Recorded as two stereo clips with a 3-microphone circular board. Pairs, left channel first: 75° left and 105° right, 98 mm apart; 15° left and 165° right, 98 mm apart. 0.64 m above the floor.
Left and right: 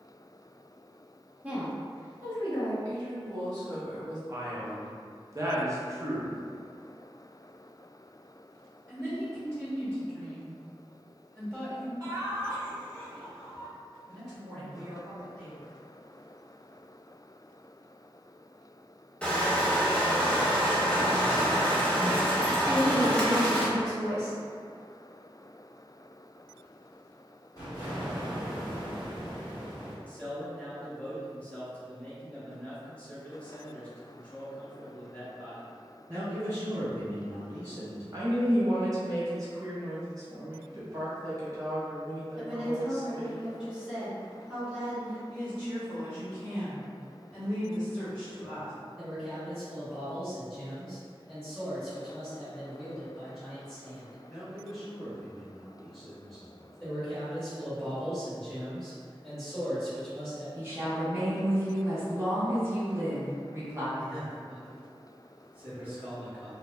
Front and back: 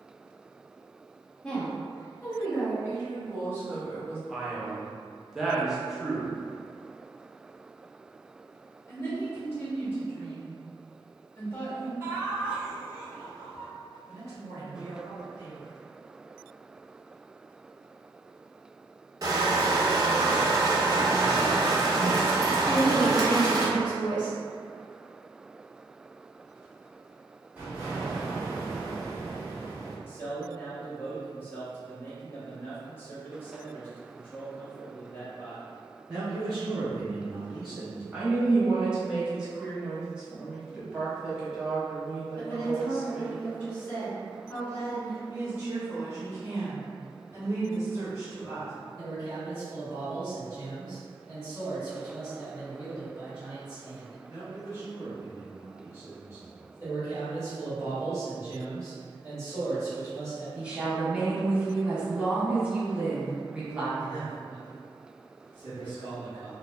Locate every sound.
1.4 s a woman speaking: 60° right, 0.6 m; by 2.8 s 60° left, 1.0 m
2.9 s a woman speaking: 110° right, 1.0 m
4.3 s a man speaking: 85° right, 0.6 m
8.9 s a woman speaking: 10° right, 0.8 m
12.0 s laughter: 125° right, 1.1 m
14.1 s a man speaking: 165° left, 1.6 m
19.2 s crushing: 150° left, 0.7 m
22.7 s a woman speaking: 20° left, 0.7 m
27.6 s an explosion: 125° left, 1.0 m
30.1 s a man speaking: 20° left, 0.6 m
36.1 s a man speaking: 150° right, 0.8 m
38.1 s a woman speaking: 90° right, 0.8 m
42.4 s a woman speaking: 20° right, 1.4 m
45.3 s a woman speaking: 150° left, 1.4 m
49.0 s a man speaking: 155° left, 1.6 m
54.3 s a man speaking: 165° left, 1.1 m
56.8 s a man speaking: 160° left, 1.5 m
60.5 s a woman speaking: 110° right, 0.6 m
64.0 s a man speaking: straight behind, 1.3 m